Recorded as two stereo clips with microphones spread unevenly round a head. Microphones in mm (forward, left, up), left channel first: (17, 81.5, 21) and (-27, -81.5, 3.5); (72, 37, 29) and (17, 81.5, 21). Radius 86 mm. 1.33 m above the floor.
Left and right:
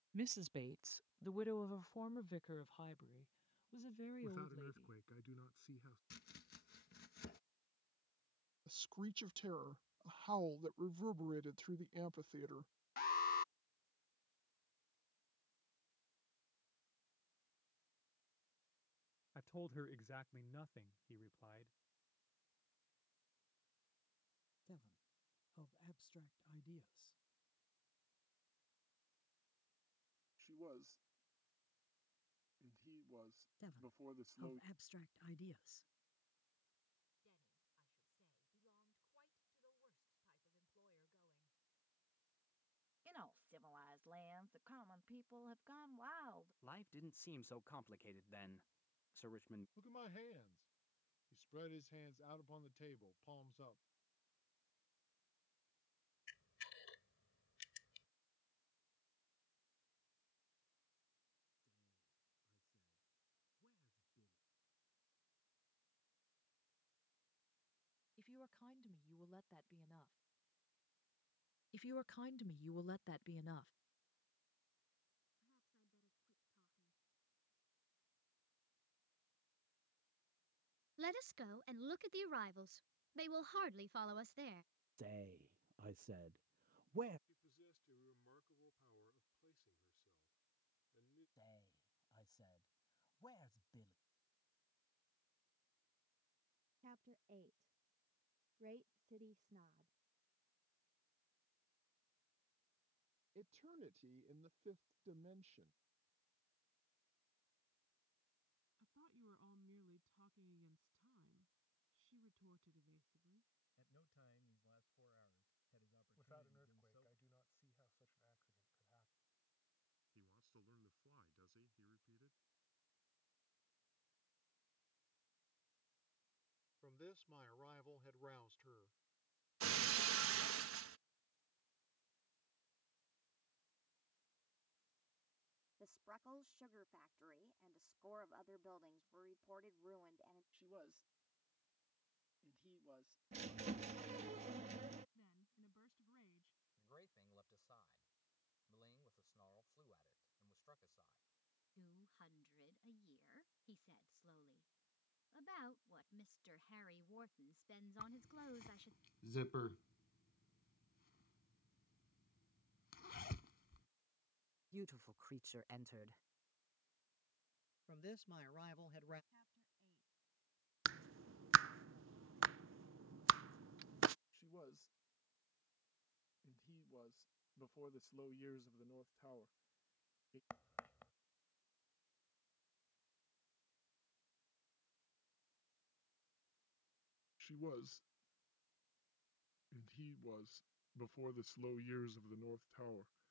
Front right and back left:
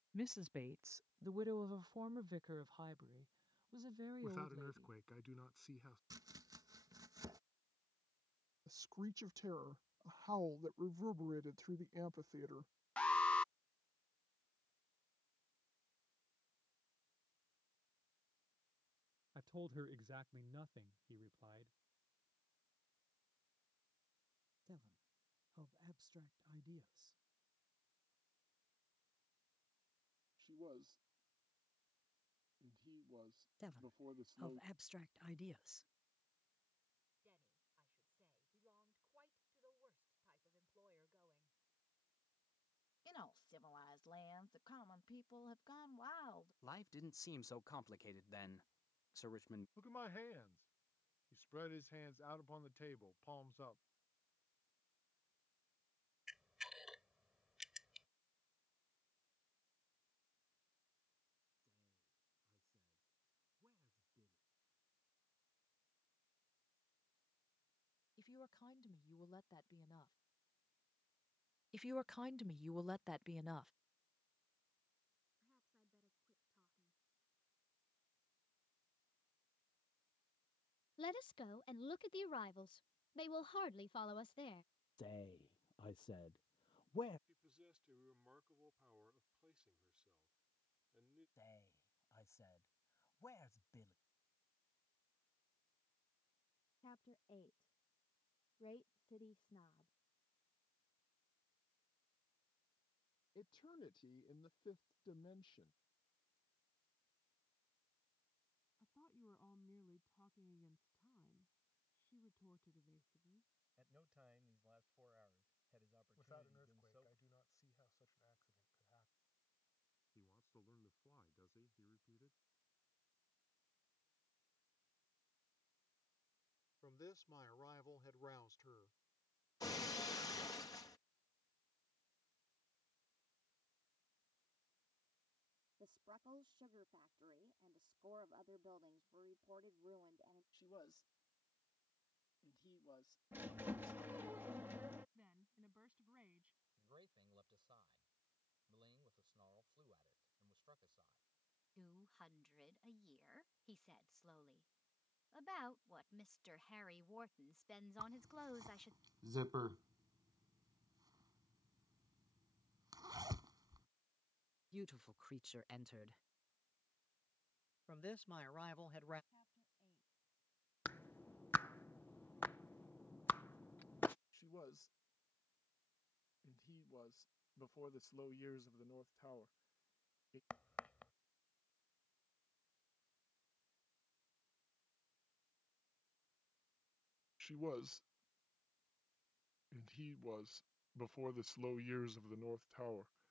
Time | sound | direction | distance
0.1 | a woman speaking | 130° right | ?
4.2 | a man speaking | 50° left | ?
6.1 | chopping | 110° left | ?
8.7 | a woman speaking | 165° right | ?
13.0 | an alarm | 35° left | ?
19.4 | a man speaking | 150° left | ?
24.7 | a man speaking | 140° left | ?
30.4 | a man speaking | straight behind | ?
33.6 | a man speaking | 60° left | ?
37.2 | a woman speaking | 75° left | ?
43.0 | a woman speaking | 25° right | ?
46.6 | a man speaking | straight ahead | ?
49.8 | a man speaking | 20° left | ?
56.3 | a camera shutter | 55° left | ?
61.6 | a man speaking | 90° left | ?
68.2 | a woman speaking | 10° right | ?
71.7 | a woman speaking | 55° left | ?
75.4 | a woman speaking | 60° left | ?
81.0 | a woman speaking | 70° right | ?
85.0 | a man speaking | 65° right | ?
87.3 | a man speaking | 60° left | ?
91.4 | a man speaking | 5° left | ?
96.8 | a woman speaking | 55° right | ?
103.3 | a woman speaking | 55° right | ?
108.8 | a woman speaking | 120° right | ?
113.8 | a man speaking | 65° left | ?
116.2 | a man speaking | straight ahead | ?
120.2 | a man speaking | 115° right | ?
126.8 | a man speaking | 5° right | ?
129.6 | breaking glass | 105° right | ?
135.8 | a woman speaking | 165° left | ?
140.5 | a man speaking | 20° right | ?
143.3 | a squeak | 145° right | ?
145.2 | a woman speaking | 70° left | ?
146.8 | a man speaking | 145° left | ?
151.8 | a woman speaking | 45° left | ?
158.0 | a zipper | 110° left | ?
164.7 | a man speaking | 155° right | ?
167.9 | a man speaking | 30° left | ?
169.3 | a woman speaking | 85° right | ?
170.8 | a clap | 115° right | ?
174.3 | a man speaking | straight ahead | ?
180.5 | a crack | 10° left | ?
187.4 | a man speaking | 60° left | ?